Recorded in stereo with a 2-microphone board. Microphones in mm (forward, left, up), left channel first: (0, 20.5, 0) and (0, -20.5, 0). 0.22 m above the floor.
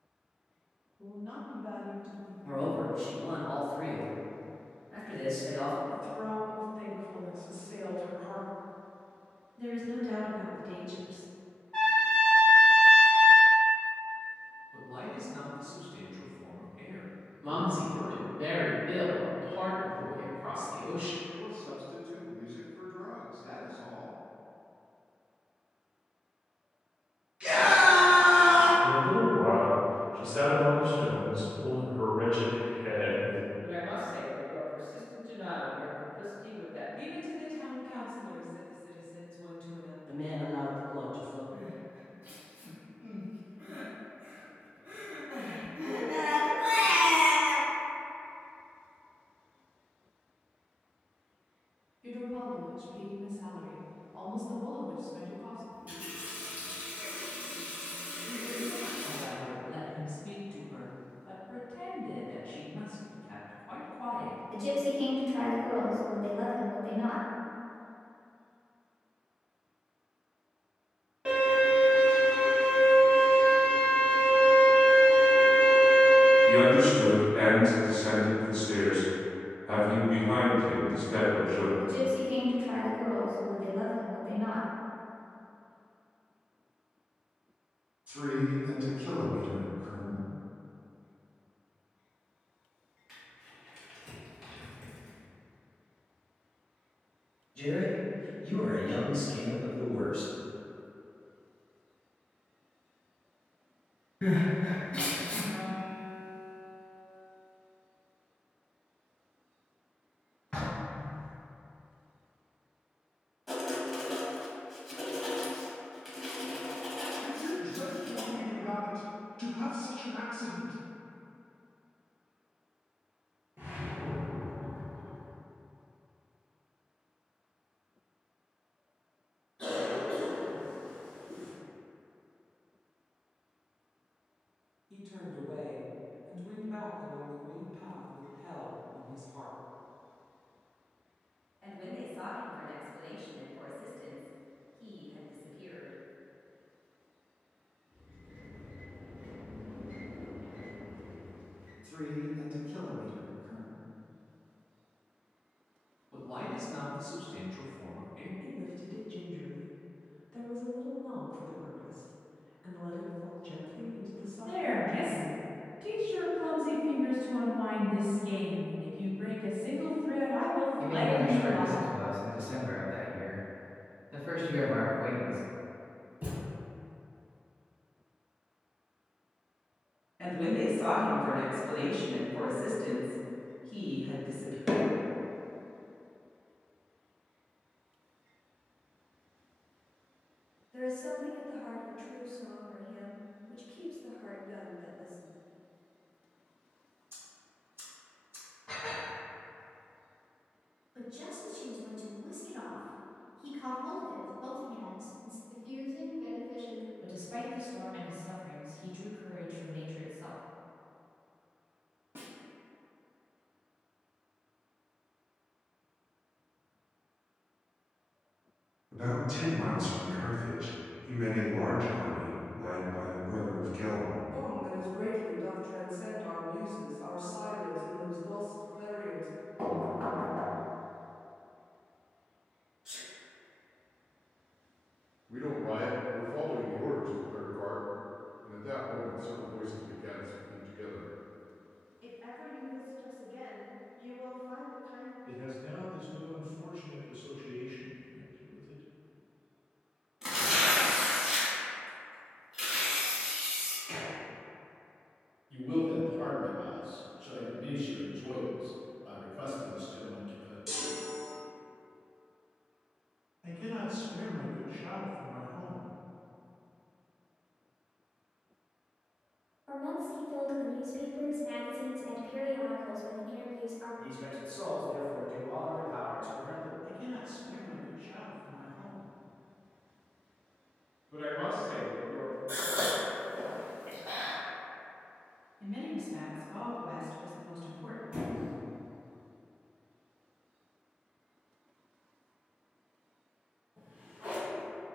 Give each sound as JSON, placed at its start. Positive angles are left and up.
{"t": 1.0, "sound": "a woman speaking", "side_deg": -45, "distance_m": 1.7}
{"t": 2.4, "sound": "a man speaking", "side_deg": 5, "distance_m": 1.0}
{"t": 5.9, "sound": "a woman speaking", "side_deg": -5, "distance_m": 1.6}
{"t": 9.6, "sound": "a woman speaking", "side_deg": -20, "distance_m": 1.5}
{"t": 11.7, "sound": "a trumpet", "side_deg": 25, "distance_m": 1.3}
{"t": 14.7, "sound": "a man speaking", "side_deg": -20, "distance_m": 1.3}
{"t": 17.4, "sound": "a woman speaking", "side_deg": -35, "distance_m": 1.4}
{"t": 21.3, "sound": "a man speaking", "side_deg": 35, "distance_m": 1.2}
{"t": 27.4, "sound": "a scream", "side_deg": -30, "distance_m": 1.8}
{"t": 28.8, "sound": "a man speaking", "side_deg": 15, "distance_m": 1.4}
{"t": 33.6, "sound": "a woman speaking", "side_deg": -45, "distance_m": 1.9}
{"t": 36.9, "sound": "a woman speaking", "side_deg": 30, "distance_m": 1.0}
{"t": 40.1, "sound": "a woman speaking", "side_deg": 25, "distance_m": 1.3}
{"t": 41.5, "sound": "crying", "side_deg": -50, "distance_m": 0.8}
{"t": 52.0, "sound": "a woman speaking", "side_deg": -15, "distance_m": 1.0}
{"t": 55.7, "sound": "a running tap", "side_deg": -40, "distance_m": 1.9}
{"t": 58.2, "sound": "a woman speaking", "side_deg": 40, "distance_m": 1.2}
{"t": 64.5, "sound": "a woman speaking", "side_deg": 0, "distance_m": 0.9}
{"t": 71.2, "sound": "a violin", "side_deg": -30, "distance_m": 0.8}
{"t": 76.5, "sound": "a man speaking", "side_deg": 15, "distance_m": 1.5}
{"t": 81.8, "sound": "a woman speaking", "side_deg": -40, "distance_m": 2.0}
{"t": 88.1, "sound": "a man speaking", "side_deg": -35, "distance_m": 1.8}
{"t": 93.1, "sound": "crumpling", "side_deg": -10, "distance_m": 1.2}
{"t": 97.5, "sound": "a man speaking", "side_deg": 20, "distance_m": 1.2}
{"t": 104.2, "sound": "crying", "side_deg": 30, "distance_m": 1.0}
{"t": 105.5, "sound": "a guitar", "side_deg": -20, "distance_m": 1.4}
{"t": 110.5, "sound": "knocking", "side_deg": 25, "distance_m": 1.1}
{"t": 113.5, "sound": "writing", "side_deg": -5, "distance_m": 0.5}
{"t": 117.2, "sound": "a man speaking", "side_deg": 20, "distance_m": 1.3}
{"t": 123.6, "sound": "a whoosh", "side_deg": -60, "distance_m": 0.7}
{"t": 129.6, "sound": "a cough", "side_deg": 25, "distance_m": 1.5}
{"t": 134.9, "sound": "a woman speaking", "side_deg": -5, "distance_m": 1.1}
{"t": 141.6, "sound": "a woman speaking", "side_deg": 5, "distance_m": 1.4}
{"t": 147.9, "sound": "a sliding door", "side_deg": -40, "distance_m": 1.3}
{"t": 151.8, "sound": "a man speaking", "side_deg": -40, "distance_m": 1.3}
{"t": 156.1, "sound": "a man speaking", "side_deg": 10, "distance_m": 1.0}
{"t": 158.4, "sound": "a woman speaking", "side_deg": 15, "distance_m": 1.5}
{"t": 164.4, "sound": "a woman speaking", "side_deg": -30, "distance_m": 1.6}
{"t": 170.8, "sound": "a man speaking", "side_deg": -35, "distance_m": 1.4}
{"t": 176.2, "sound": "a thud", "side_deg": -45, "distance_m": 0.6}
{"t": 180.2, "sound": "a woman speaking", "side_deg": 25, "distance_m": 1.9}
{"t": 184.7, "sound": "hammering", "side_deg": 0, "distance_m": 0.7}
{"t": 190.7, "sound": "a woman speaking", "side_deg": 20, "distance_m": 1.1}
{"t": 197.1, "sound": "ticking", "side_deg": -80, "distance_m": 1.3}
{"t": 198.7, "sound": "dishes clattering", "side_deg": 10, "distance_m": 1.2}
{"t": 200.9, "sound": "a woman speaking", "side_deg": -15, "distance_m": 1.0}
{"t": 205.5, "sound": "a woman speaking", "side_deg": 0, "distance_m": 1.7}
{"t": 207.0, "sound": "a woman speaking", "side_deg": -25, "distance_m": 2.0}
{"t": 212.2, "sound": "a snare drum", "side_deg": -70, "distance_m": 0.5}
{"t": 218.9, "sound": "a man speaking", "side_deg": -15, "distance_m": 1.0}
{"t": 224.3, "sound": "a woman speaking", "side_deg": 30, "distance_m": 1.1}
{"t": 229.6, "sound": "knocking", "side_deg": -40, "distance_m": 1.0}
{"t": 232.8, "sound": "a sneeze", "side_deg": -15, "distance_m": 1.1}
{"t": 235.3, "sound": "a man speaking", "side_deg": 20, "distance_m": 1.4}
{"t": 242.0, "sound": "a woman speaking", "side_deg": -40, "distance_m": 1.5}
{"t": 245.2, "sound": "a man speaking", "side_deg": -30, "distance_m": 1.6}
{"t": 250.2, "sound": "tearing paper", "side_deg": -15, "distance_m": 0.7}
{"t": 253.9, "sound": "a gunshot", "side_deg": -25, "distance_m": 1.6}
{"t": 255.5, "sound": "a man speaking", "side_deg": -15, "distance_m": 1.3}
{"t": 260.7, "sound": "a chime", "side_deg": -5, "distance_m": 0.9}
{"t": 263.4, "sound": "a man speaking", "side_deg": -20, "distance_m": 1.6}
{"t": 269.7, "sound": "a woman speaking", "side_deg": -5, "distance_m": 1.0}
{"t": 274.0, "sound": "a man speaking", "side_deg": 35, "distance_m": 1.4}
{"t": 276.8, "sound": "a man speaking", "side_deg": -15, "distance_m": 1.2}
{"t": 281.1, "sound": "a woman speaking", "side_deg": 35, "distance_m": 1.3}
{"t": 282.5, "sound": "a gasp", "side_deg": -85, "distance_m": 1.1}
{"t": 285.6, "sound": "a woman speaking", "side_deg": -5, "distance_m": 1.5}
{"t": 288.1, "sound": "a squeak", "side_deg": -30, "distance_m": 1.7}
{"t": 293.8, "sound": "a drawer", "side_deg": -35, "distance_m": 1.6}